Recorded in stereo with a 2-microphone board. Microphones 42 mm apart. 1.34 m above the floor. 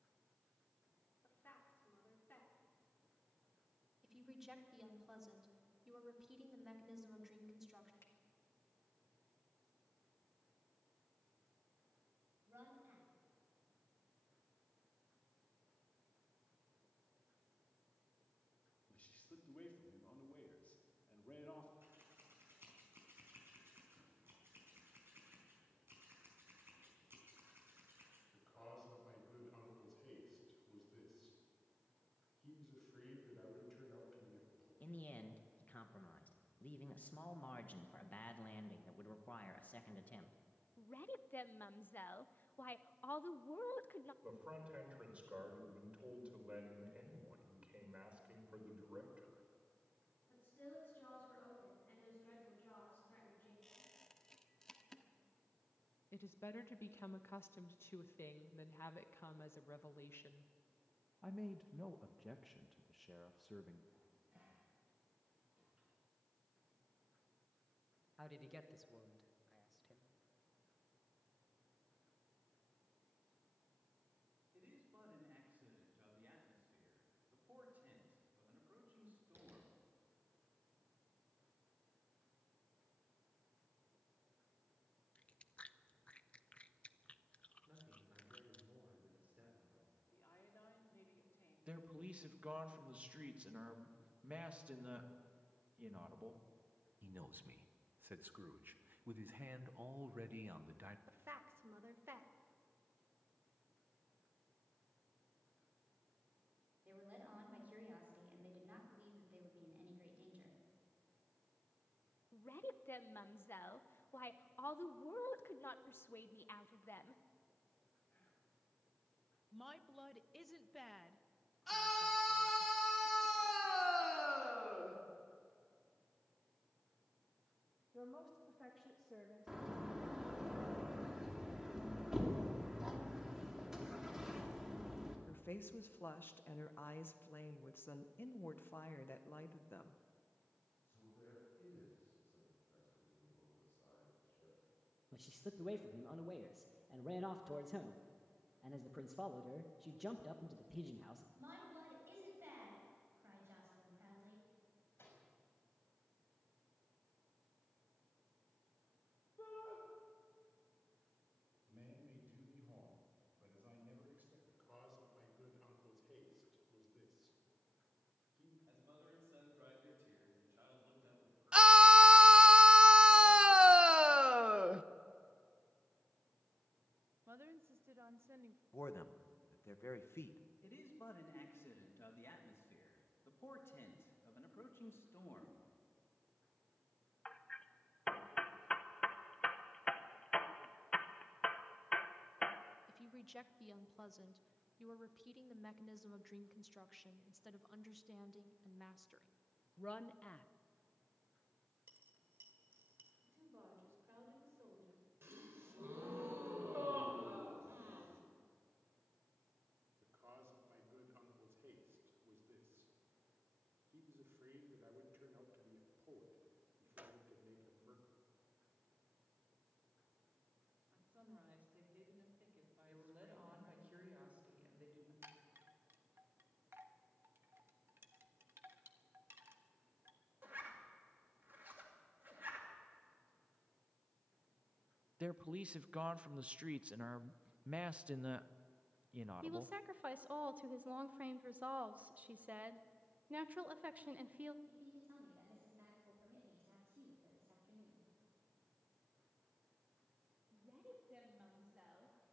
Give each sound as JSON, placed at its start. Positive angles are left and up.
{"t": 1.2, "sound": "a woman speaking", "side_deg": 50, "distance_m": 4.5}
{"t": 4.0, "sound": "a woman speaking", "side_deg": -10, "distance_m": 3.0}
{"t": 8.0, "sound": "a finger snap", "side_deg": 90, "distance_m": 2.0}
{"t": 12.5, "sound": "a woman speaking", "side_deg": -75, "distance_m": 6.5}
{"t": 18.9, "sound": "a man speaking", "side_deg": 35, "distance_m": 2.5}
{"t": 21.8, "sound": "scissors", "side_deg": -65, "distance_m": 4.5}
{"t": 28.3, "sound": "a man speaking", "side_deg": 5, "distance_m": 9.5}
{"t": 34.8, "sound": "a man speaking", "side_deg": 40, "distance_m": 1.4}
{"t": 40.8, "sound": "a woman speaking", "side_deg": 50, "distance_m": 0.6}
{"t": 44.2, "sound": "a man speaking", "side_deg": -30, "distance_m": 4.5}
{"t": 50.3, "sound": "a woman speaking", "side_deg": 40, "distance_m": 9.5}
{"t": 53.6, "sound": "a squeak", "side_deg": 15, "distance_m": 1.3}
{"t": 56.1, "sound": "a woman speaking", "side_deg": 75, "distance_m": 0.9}
{"t": 61.2, "sound": "a man speaking", "side_deg": 0, "distance_m": 0.9}
{"t": 63.9, "sound": "a cupboard door", "side_deg": -35, "distance_m": 8.0}
{"t": 68.2, "sound": "a man speaking", "side_deg": 0, "distance_m": 1.3}
{"t": 74.5, "sound": "a man speaking", "side_deg": -45, "distance_m": 4.5}
{"t": 79.3, "sound": "tapping", "side_deg": -65, "distance_m": 5.5}
{"t": 85.2, "sound": "chewing", "side_deg": 30, "distance_m": 0.6}
{"t": 87.7, "sound": "a man speaking", "side_deg": -40, "distance_m": 3.5}
{"t": 90.1, "sound": "a woman speaking", "side_deg": 65, "distance_m": 3.5}
{"t": 91.7, "sound": "a man speaking", "side_deg": -30, "distance_m": 1.8}
{"t": 97.0, "sound": "a man speaking", "side_deg": -55, "distance_m": 1.2}
{"t": 101.1, "sound": "a woman speaking", "side_deg": -70, "distance_m": 1.4}
{"t": 106.8, "sound": "a woman speaking", "side_deg": -40, "distance_m": 5.0}
{"t": 112.3, "sound": "a woman speaking", "side_deg": 65, "distance_m": 1.0}
{"t": 118.1, "sound": "whispering", "side_deg": 35, "distance_m": 7.0}
{"t": 119.5, "sound": "a woman speaking", "side_deg": 0, "distance_m": 0.9}
{"t": 121.7, "sound": "a scream", "side_deg": 5, "distance_m": 3.0}
{"t": 127.9, "sound": "a woman speaking", "side_deg": -10, "distance_m": 2.0}
{"t": 129.5, "sound": "a door slam", "side_deg": -15, "distance_m": 3.0}
{"t": 135.3, "sound": "a woman speaking", "side_deg": 55, "distance_m": 1.0}
{"t": 140.8, "sound": "a man speaking", "side_deg": 45, "distance_m": 6.5}
{"t": 145.1, "sound": "a man speaking", "side_deg": -5, "distance_m": 1.1}
{"t": 151.3, "sound": "a woman speaking", "side_deg": -75, "distance_m": 7.0}
{"t": 155.0, "sound": "a microwave", "side_deg": 65, "distance_m": 6.5}
{"t": 159.4, "sound": "a shout", "side_deg": 60, "distance_m": 4.0}
{"t": 161.7, "sound": "a man speaking", "side_deg": -45, "distance_m": 6.0}
{"t": 164.5, "sound": "a man speaking", "side_deg": -5, "distance_m": 5.5}
{"t": 168.7, "sound": "a man speaking", "side_deg": -75, "distance_m": 9.0}
{"t": 171.5, "sound": "a scream", "side_deg": -25, "distance_m": 0.8}
{"t": 177.3, "sound": "a woman speaking", "side_deg": -70, "distance_m": 0.8}
{"t": 178.7, "sound": "a man speaking", "side_deg": 85, "distance_m": 1.0}
{"t": 180.6, "sound": "a man speaking", "side_deg": 80, "distance_m": 2.5}
{"t": 187.2, "sound": "hammering", "side_deg": 20, "distance_m": 0.9}
{"t": 192.9, "sound": "a woman speaking", "side_deg": 0, "distance_m": 1.0}
{"t": 199.8, "sound": "a woman speaking", "side_deg": 30, "distance_m": 0.6}
{"t": 201.9, "sound": "a dropped coin", "side_deg": -60, "distance_m": 1.8}
{"t": 203.2, "sound": "a woman speaking", "side_deg": -80, "distance_m": 5.0}
{"t": 205.2, "sound": "a gasp", "side_deg": -80, "distance_m": 3.5}
{"t": 210.0, "sound": "a man speaking", "side_deg": -75, "distance_m": 3.5}
{"t": 217.0, "sound": "a gunshot", "side_deg": -45, "distance_m": 1.0}
{"t": 220.9, "sound": "a woman speaking", "side_deg": -45, "distance_m": 4.0}
{"t": 222.9, "sound": "a woman speaking", "side_deg": -35, "distance_m": 5.5}
{"t": 225.2, "sound": "a chime", "side_deg": -70, "distance_m": 1.2}
{"t": 230.4, "sound": "a zipper", "side_deg": -50, "distance_m": 2.5}
{"t": 235.2, "sound": "a man speaking", "side_deg": -30, "distance_m": 0.6}
{"t": 239.4, "sound": "a woman speaking", "side_deg": -35, "distance_m": 0.9}
{"t": 244.6, "sound": "a woman speaking", "side_deg": -80, "distance_m": 4.0}
{"t": 250.5, "sound": "a woman speaking", "side_deg": -30, "distance_m": 2.5}